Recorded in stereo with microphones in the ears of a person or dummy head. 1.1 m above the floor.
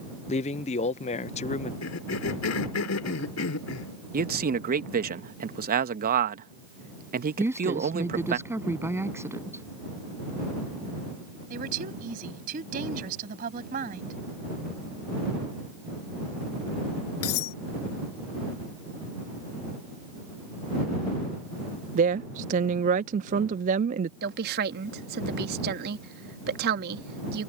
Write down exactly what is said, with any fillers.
leaving the old mare to ruminate. He had seen a great vision and was as a god, and he could Eustace feel only made the discovery by accident. They were too easy, too dangerous to the public mind. There, standing right in front of them in the... Don't be frightened, said the beast gently. But tell me, do you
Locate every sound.
0.3 s a man speaking: 25° left (ahead or behind)
1.8 s a cough: 70° left (ahead or behind)
4.1 s a man speaking: 50° right (ahead or behind)
7.4 s a woman speaking: 20° right (ahead or behind)
11.5 s a woman speaking: 40° right (ahead or behind)
17.2 s cutlery clinking: 85° left
21.9 s a woman speaking: 40° right (ahead or behind)
24.2 s a woman speaking: 50° right (ahead or behind)